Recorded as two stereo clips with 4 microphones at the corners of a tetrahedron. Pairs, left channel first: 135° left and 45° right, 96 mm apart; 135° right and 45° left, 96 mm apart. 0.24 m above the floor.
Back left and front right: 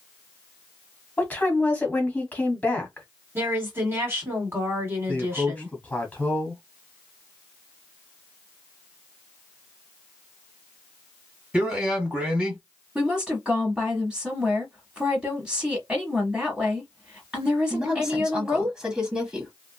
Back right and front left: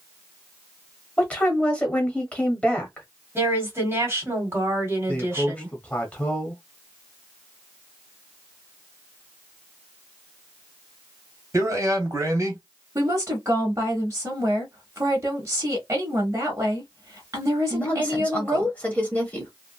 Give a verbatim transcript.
What time was it when he came back? There is the National Guard in they addition. They approached the plateau. Here I am, Granny. We must have gone by them somewhere, for I don't see anyone that way, and there isn't Nonsense, any other Uncle, road, said his nephew.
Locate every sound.
1.2 s a woman speaking: 170° left, 1.3 m
3.4 s a woman speaking: straight ahead, 1.8 m
5.1 s a man speaking: 170° left, 1.0 m
11.5 s a man speaking: 25° left, 1.7 m
12.9 s a woman speaking: 25° left, 1.0 m
17.7 s a woman speaking: 110° right, 1.2 m